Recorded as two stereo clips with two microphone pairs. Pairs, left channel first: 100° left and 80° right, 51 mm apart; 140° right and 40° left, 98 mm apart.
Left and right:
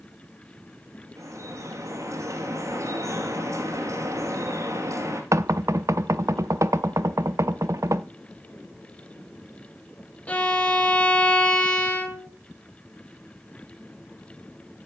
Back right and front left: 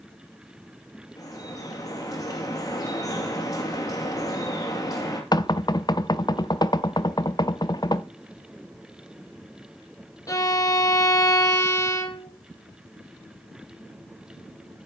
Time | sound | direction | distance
1.2 | dripping | 85° right | 3 m
5.3 | knocking | 95° right | 0.7 m
10.3 | a violin | 160° left | 2.0 m